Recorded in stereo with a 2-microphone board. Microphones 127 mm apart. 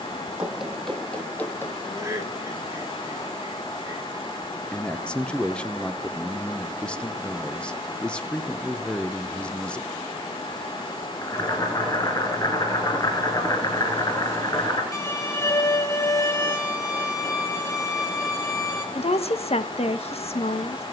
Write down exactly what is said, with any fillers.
An accentuation like the booming of distant bells is frequently heard in his music. And as he sat there he smiled,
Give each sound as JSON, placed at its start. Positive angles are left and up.
{"t": 0.4, "sound": "running footsteps", "side_deg": -5, "distance_m": 2.0}
{"t": 1.9, "sound": "laughter", "side_deg": -25, "distance_m": 3.0}
{"t": 4.7, "sound": "a man speaking", "side_deg": 10, "distance_m": 1.2}
{"t": 11.2, "sound": "boiling", "side_deg": 30, "distance_m": 4.0}
{"t": 14.9, "sound": "a violin", "side_deg": 20, "distance_m": 3.0}
{"t": 18.9, "sound": "a woman speaking", "side_deg": 55, "distance_m": 1.3}